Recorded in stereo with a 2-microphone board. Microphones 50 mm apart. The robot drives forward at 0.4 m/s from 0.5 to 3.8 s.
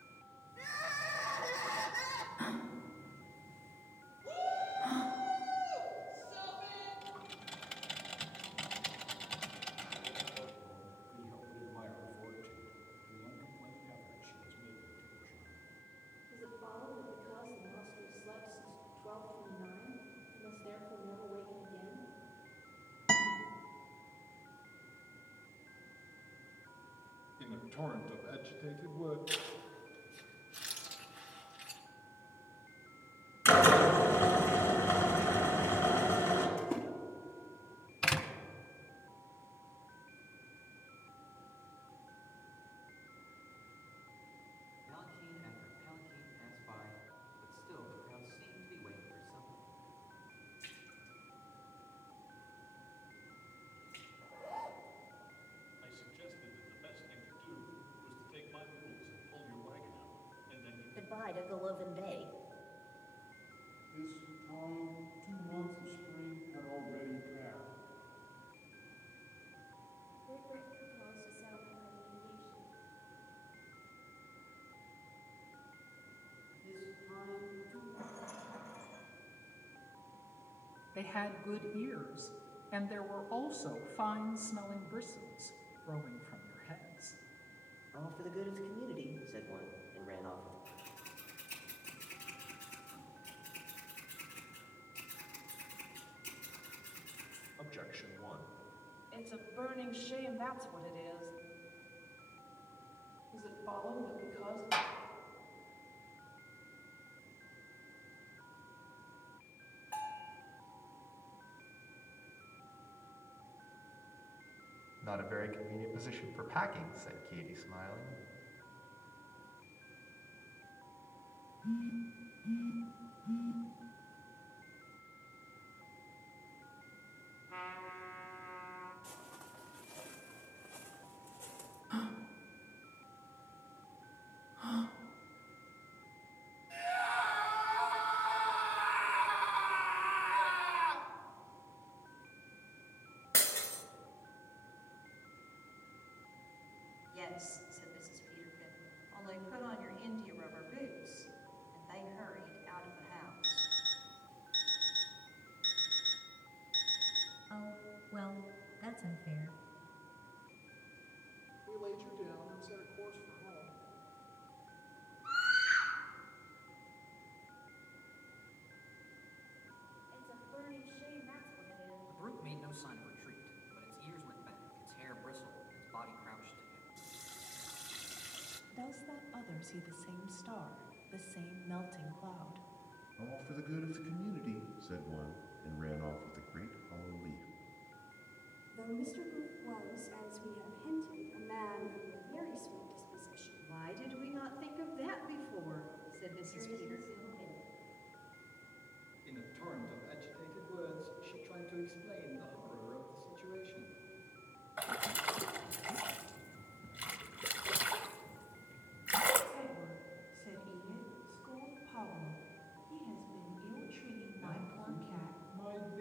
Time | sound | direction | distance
0.6 | crying | 70° left (ahead or behind) | 1.5 m
2.4 | a gasp | 45° left (ahead or behind) | 1.7 m
4.2 | a shout | 30° left (ahead or behind) | 4.5 m
7.0 | typing on a keyboard | 10° left (ahead or behind) | 0.8 m
10.6 | a man speaking | 45° left (ahead or behind) | 2.5 m
16.3 | a woman speaking | 20° left (ahead or behind) | 4.5 m
23.1 | a guitar | 15° left (ahead or behind) | 0.8 m
27.4 | a man speaking | 25° left (ahead or behind) | 1.3 m
29.3 | a zipper | 25° right (ahead or behind) | 2.5 m
33.5 | a drill | 60° left (ahead or behind) | 3.5 m
36.6 | a splash | 15° left (ahead or behind) | 4 m
38.0 | a door slam | 10° left (ahead or behind) | 0.8 m
44.9 | a man speaking | 5° left (ahead or behind) | 2.5 m
50.6 | a splash | 50° left (ahead or behind) | 2 m
54.2 | a zipper | 10° right (ahead or behind) | 3.5 m
55.8 | a man speaking | 10° left (ahead or behind) | 1.5 m
61.0 | a woman speaking | centre (ahead or behind) | 1.4 m
63.8 | a man speaking | 60° left (ahead or behind) | 4 m
70.3 | a woman speaking | 45° left (ahead or behind) | 3 m
76.5 | a man speaking | 55° left (ahead or behind) | 4 m
77.9 | a rattle | 75° left (ahead or behind) | 3.5 m
81.0 | a woman speaking | 40° left (ahead or behind) | 1.1 m
87.9 | a man speaking | 10° left (ahead or behind) | 1.7 m
90.7 | scissors | 20° left (ahead or behind) | 3.5 m
97.6 | a man speaking | 15° left (ahead or behind) | 1.5 m
99.1 | a woman speaking | 15° left (ahead or behind) | 1.5 m
103.3 | a woman speaking | 5° right (ahead or behind) | 2 m
104.7 | a gunshot | 5° left (ahead or behind) | 1.2 m
109.9 | a bell | 35° left (ahead or behind) | 4.5 m
115.0 | a man speaking | 30° right (ahead or behind) | 1.1 m
121.6 | a phone buzzing | 35° left (ahead or behind) | 1.5 m
127.5 | a trumpet | 35° left (ahead or behind) | 1.5 m
129.0 | footsteps | 10° right (ahead or behind) | 1.9 m
131.9 | a gasp | 30° right (ahead or behind) | 1.1 m
136.7 | a scream | 20° left (ahead or behind) | 1.7 m
143.3 | breaking glass | 65° left (ahead or behind) | 1.3 m
147.1 | a woman speaking | 15° right (ahead or behind) | 3 m
153.4 | an alarm clock | 20° left (ahead or behind) | 0.6 m
157.5 | a woman speaking | 10° right (ahead or behind) | 1.1 m
161.7 | a woman speaking | 10° left (ahead or behind) | 4 m
165.2 | a scream | 5° left (ahead or behind) | 3.5 m
170.1 | a woman speaking | 35° left (ahead or behind) | 3 m
172.1 | a man speaking | 35° left (ahead or behind) | 1.2 m
177.0 | a running tap | 5° right (ahead or behind) | 0.6 m
178.7 | a woman speaking | centre (ahead or behind) | 0.9 m
183.2 | a man speaking | 10° right (ahead or behind) | 1.4 m
188.7 | a woman speaking | 10° left (ahead or behind) | 2.5 m
193.6 | a woman speaking | 20° left (ahead or behind) | 3 m
196.3 | a woman speaking | 15° right (ahead or behind) | 2.5 m
199.2 | a man speaking | 20° right (ahead or behind) | 4 m
204.8 | a splash | 40° right (ahead or behind) | 0.6 m
209.5 | a woman speaking | 25° left (ahead or behind) | 1.8 m
214.4 | a man speaking | 15° right (ahead or behind) | 3.5 m